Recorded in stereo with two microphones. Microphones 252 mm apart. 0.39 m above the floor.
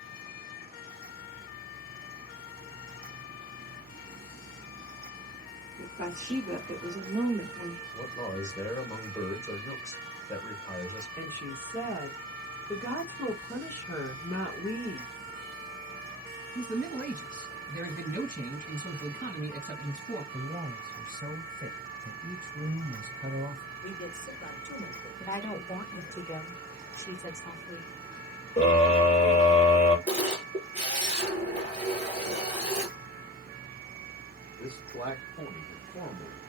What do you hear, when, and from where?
5.8 s a woman speaking: 30° right (ahead or behind), 1.0 m
7.9 s a man speaking: 15° left (ahead or behind), 1.1 m
11.2 s a woman speaking: 10° left (ahead or behind), 1.5 m
16.6 s a man speaking: 35° left (ahead or behind), 2 m
20.3 s a man speaking: 35° right (ahead or behind), 1.3 m
23.8 s a man speaking: 30° left (ahead or behind), 1.6 m
25.2 s a woman speaking: 10° left (ahead or behind), 1.2 m
28.6 s a scream: 25° left (ahead or behind), 1.8 m
30.1 s a camera shutter: 25° left (ahead or behind), 1.6 m
34.6 s a man speaking: 35° left (ahead or behind), 0.9 m